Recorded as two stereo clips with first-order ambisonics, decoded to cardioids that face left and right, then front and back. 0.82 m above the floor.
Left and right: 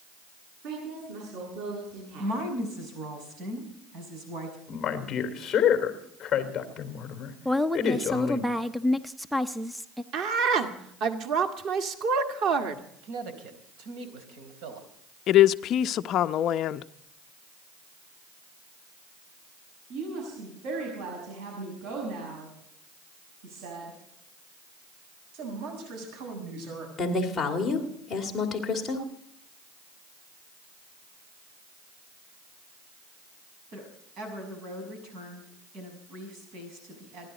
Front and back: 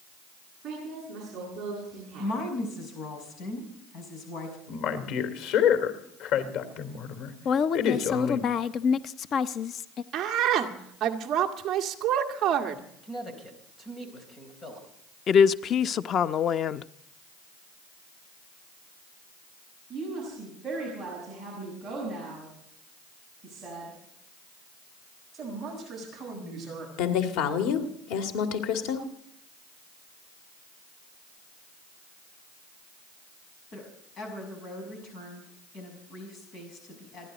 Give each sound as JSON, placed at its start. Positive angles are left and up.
{"t": 0.6, "sound": "a woman speaking", "azimuth_deg": -110, "distance_m": 8.5}
{"t": 2.2, "sound": "a woman speaking", "azimuth_deg": -45, "distance_m": 6.0}
{"t": 4.7, "sound": "a man speaking", "azimuth_deg": 25, "distance_m": 3.5}
{"t": 7.5, "sound": "a woman speaking", "azimuth_deg": -5, "distance_m": 0.6}
{"t": 10.1, "sound": "a woman speaking", "azimuth_deg": -125, "distance_m": 1.9}
{"t": 13.0, "sound": "a man speaking", "azimuth_deg": -75, "distance_m": 3.5}
{"t": 15.3, "sound": "a woman speaking", "azimuth_deg": 50, "distance_m": 0.6}
{"t": 19.9, "sound": "a woman speaking", "azimuth_deg": -95, "distance_m": 6.0}
{"t": 25.3, "sound": "a man speaking", "azimuth_deg": -100, "distance_m": 7.5}
{"t": 27.0, "sound": "a woman speaking", "azimuth_deg": 10, "distance_m": 2.5}
{"t": 33.7, "sound": "a woman speaking", "azimuth_deg": -50, "distance_m": 6.0}